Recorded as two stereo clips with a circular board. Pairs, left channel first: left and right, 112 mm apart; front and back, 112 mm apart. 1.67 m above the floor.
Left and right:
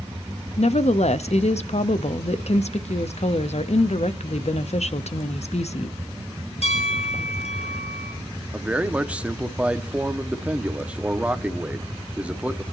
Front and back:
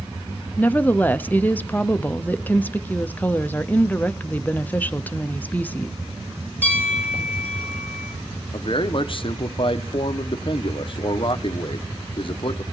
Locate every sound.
0.6 s a woman speaking: 75° left, 0.7 m
6.6 s a bell: 110° left, 6 m
8.5 s a man speaking: 10° right, 0.7 m